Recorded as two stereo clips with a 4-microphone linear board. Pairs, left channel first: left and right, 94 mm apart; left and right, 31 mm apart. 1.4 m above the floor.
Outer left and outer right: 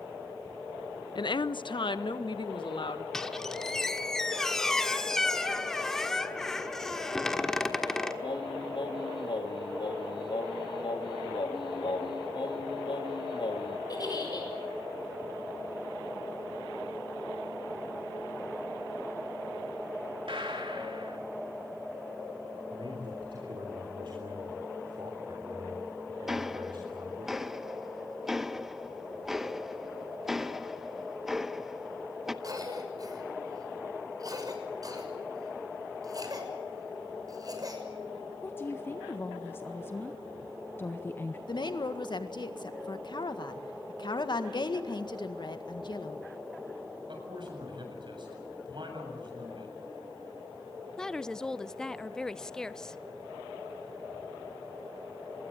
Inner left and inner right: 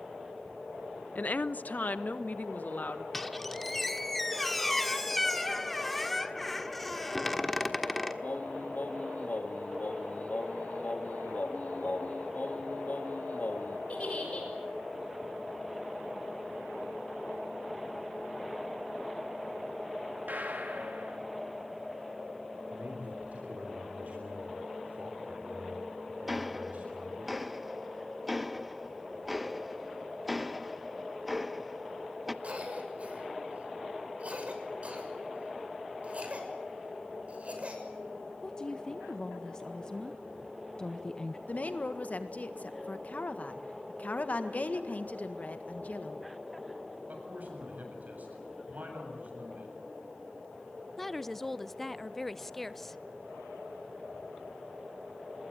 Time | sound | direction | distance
1.1 | a woman speaking | 60° left (ahead or behind) | 0.6 m
3.1 | a squeak | 5° left (ahead or behind) | 1.4 m
8.2 | singing | 70° left (ahead or behind) | 2 m
13.9 | a giggle | 50° left (ahead or behind) | 6.5 m
20.3 | a gunshot | 75° right (ahead or behind) | 3.5 m
22.7 | a man speaking | 65° right (ahead or behind) | 3.5 m
26.3 | ticking | 5° right (ahead or behind) | 0.7 m
32.4 | a cough | 45° right (ahead or behind) | 6.5 m
38.4 | a woman speaking | 25° left (ahead or behind) | 0.8 m
41.5 | a woman speaking | 60° left (ahead or behind) | 1.8 m
47.1 | a man speaking | 60° right (ahead or behind) | 7.5 m
51.0 | a woman speaking | 5° left (ahead or behind) | 0.7 m